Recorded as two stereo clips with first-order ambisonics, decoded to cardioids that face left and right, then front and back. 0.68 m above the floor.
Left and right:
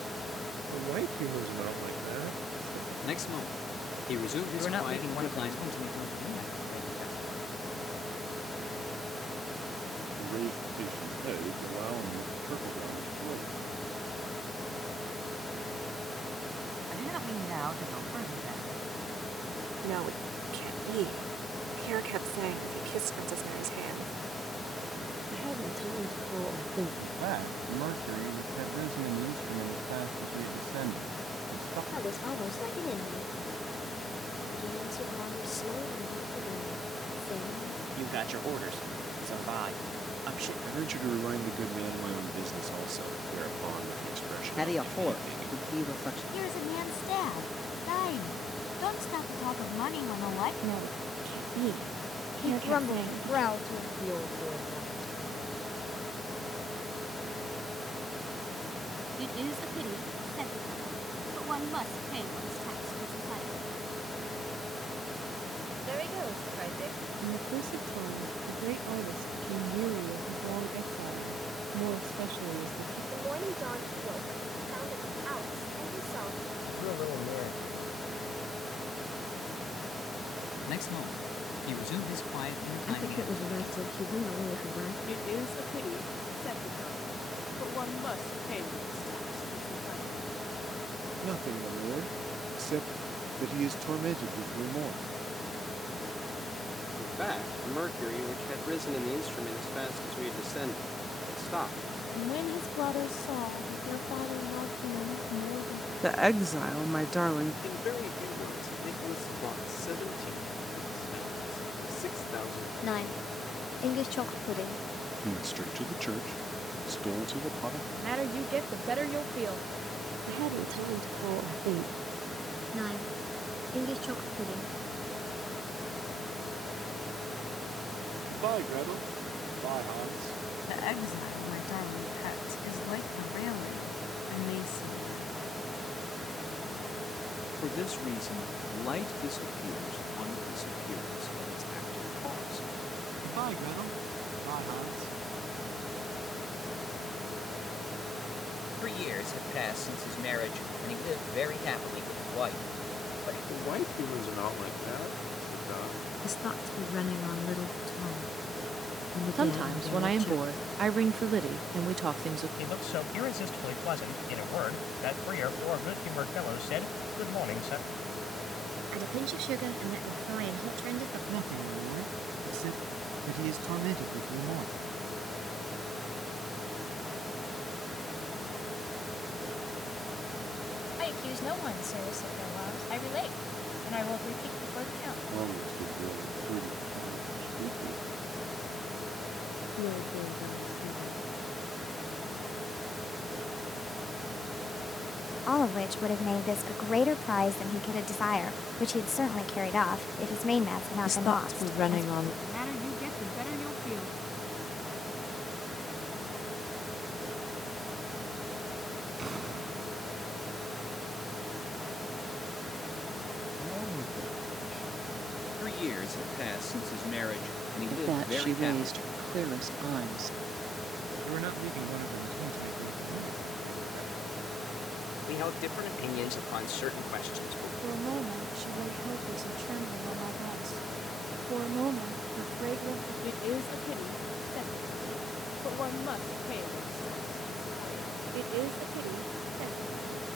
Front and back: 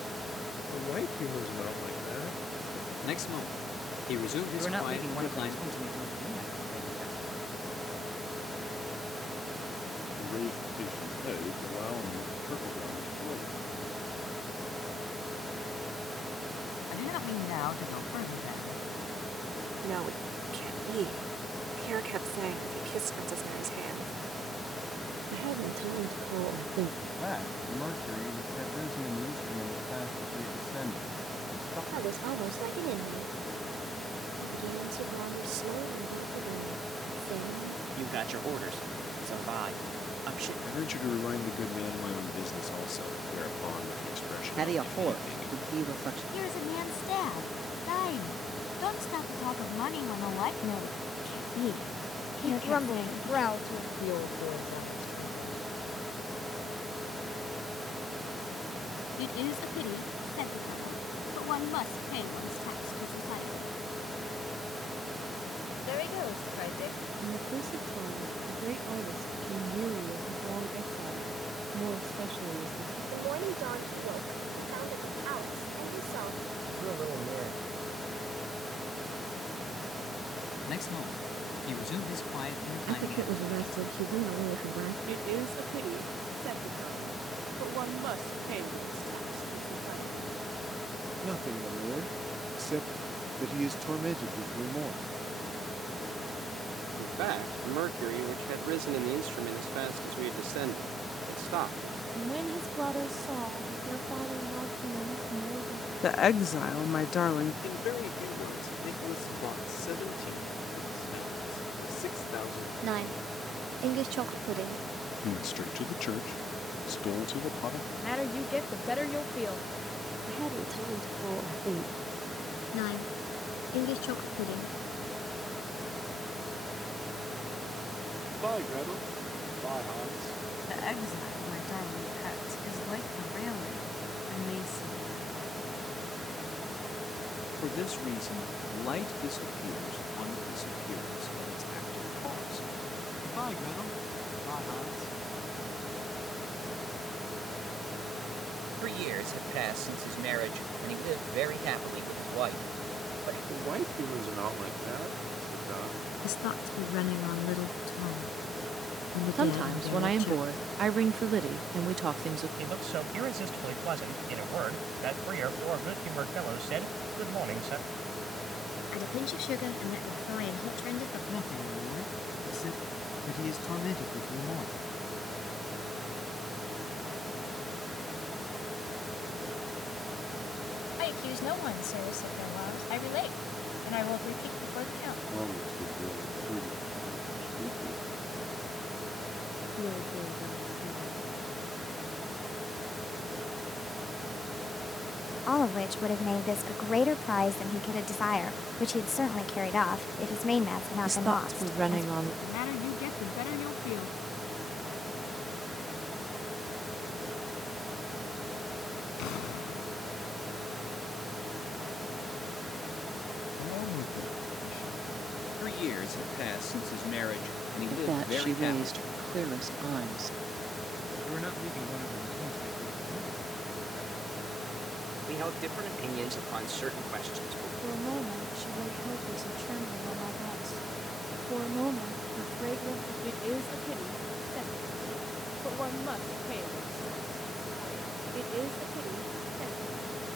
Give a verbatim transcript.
The white humor's not like that. Next month, he resumed his quiet and confined raised station eggs, allowing turtle down to float. I didn't mean now to go further then. No, it can't be. Kara kept saying he kissed Princess Mary's hand. I haven't time to pull and think. That Mercury had risen in the instrument as fast as we descended. That was almost like an enemy. The answer wandered slowly away. Then you got your orders. So bye. I'm shit. I venture to remind the good man of my own business also, thereupon with the expression. Had he a whore? Would be reflection. Here's a man's stab. Dying. Don't stop to talk of money when a life note. Can't be. He's grumbling. Growl to the old boy. It is a pity, said the couple, but one must pay one's tax for society. There he goes, cried Dick. In the course of time, the great artist became weary of his long exile, more especially as the... The morning dawn woke, found that Alice and himself... You're a little American. Next moment, he resumed his quiet and time. Etiquette was a right so cute, not really for Brian. It is a pity, said the couple, but one must pay one's tax. Nothing, my lord, except that he is tormented with remorse. In fact, the mercury, which had risen in the instrument as fast as we had descended, had stopped. And when his brothers saw that their father loved him more than... The exile, my darling. In very few words, Nicholas bought seventeen six thousand. Nine. English chocolate pudding. He went straight to the church, stole to the pot. The madder you get, the better you'll feel. I hadn't time to pull a think. Nine. English chocolate pudding. Bye, Gretel. Bye, Hans. The exile, my darling pets, is like the railway. I may see. For this reason, light disappears on the disappearance of its active cause. Bye, Gretel. Bye, Hans. Three years had passed since his marriage, and he lived very happily with his wife. But the white humans are not like that. His thoughts were running on little Tom. Sometimes, when I am bored, I ring for Liddy, and we talk things with... He looked so irresistibly pleasant, in a word, that three or four good-humored fellows said, "Good morning, sir." Add a pinch of sugar and let me fry in hot trend of the... Nothing, my lord, except that he is tormented with remorse. I accuse no one, sir, said Farewell. I relate, and I will repeat before the count. Well, it's good to be all of which would have made this a greater prize than he could have desired, which he had certainly carried off if his mainmast had not his been lost. His thoughts were running on... The madder you get, the better you'll feel. Three years had passed since his marriage, and he lived that very she raised her clearest eyes. You were not leaving one of them. We held different opinions upon certain questions. For a moment, she lay helpless and trembling on my breast. For a moment, her fragrant, it is a pity, said it. But one must pay one's tax. It is a pity, said it.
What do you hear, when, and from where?
0.7 s a man speaking: 60° right; by 2.9 s 65° right
3.0 s a man speaking: 40° left
4.6 s a man speaking: 90° left
10.2 s a man speaking: 55° right
16.9 s a man speaking: 20° right
19.8 s a woman speaking: 125° right
25.3 s a woman speaking: 175° right
27.0 s a man speaking: 85° right
31.9 s a woman speaking: 160° left
38.0 s a man speaking: 135° right
40.6 s a man speaking: 50° right
44.6 s a man speaking: 165° left
46.3 s a woman speaking: 50° left
50.6 s a woman speaking: 55° right
52.4 s a woman speaking: 50° left
54.0 s a woman speaking: 5° left
59.2 s a woman speaking: 15° right
65.9 s a woman speaking: 20° right
67.2 s a woman speaking: 115° right
73.1 s a woman speaking: 165° right
76.7 s a man speaking: 120° left
80.7 s a man speaking: 60° left
82.9 s a woman speaking: 165° left
85.1 s a woman speaking: 155° left
91.2 s a man speaking: 115° right
97.0 s a man speaking: straight behind
102.1 s a woman speaking: 105° left
106.0 s a woman speaking: 5° right
107.6 s a man speaking: 40° left
112.8 s a woman speaking: 140° left
115.2 s a man speaking: 10° right
117.9 s a woman speaking: 70° right
120.3 s a woman speaking: 100° right
122.7 s a woman speaking: 10° right
128.3 s a man speaking: 100° right
130.7 s a woman speaking: 70° left
137.6 s a man speaking: 45° left
143.2 s a man speaking: 80° right
148.8 s a man speaking: 150° left
153.5 s a man speaking: 125° left
156.2 s a woman speaking: 25° left
159.3 s a woman speaking: 140° right
162.6 s a man speaking: 130° left
168.9 s a woman speaking: 50° right
171.3 s a man speaking: 65° right
181.0 s a woman speaking: 20° left
185.3 s a man speaking: 90° right
189.8 s a woman speaking: 70° left
195.5 s a woman speaking: 50° left
201.1 s a woman speaking: 110° left
202.4 s a woman speaking: 5° left
209.2 s an explosion: 20° right
213.6 s a man speaking: 5° left
215.6 s a man speaking: 25° left
217.9 s a woman speaking: 130° right
221.2 s a man speaking: 90° right
225.3 s a man speaking: 110° left
227.8 s a woman speaking: 115° right
233.2 s a woman speaking: 80° left
238.3 s a woman speaking: 110° right